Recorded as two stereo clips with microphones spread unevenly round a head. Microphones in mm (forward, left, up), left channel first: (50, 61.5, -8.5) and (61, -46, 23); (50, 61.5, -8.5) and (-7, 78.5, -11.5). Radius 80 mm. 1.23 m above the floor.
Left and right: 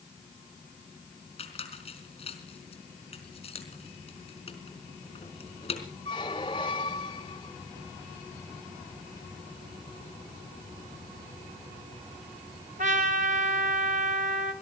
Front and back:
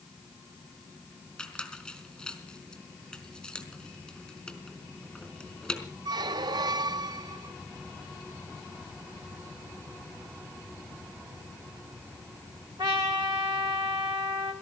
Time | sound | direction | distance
1.4 | a squeak | 60° left | 4 m
6.0 | a squeak | 165° left | 0.6 m
12.8 | a trumpet | 135° right | 1.7 m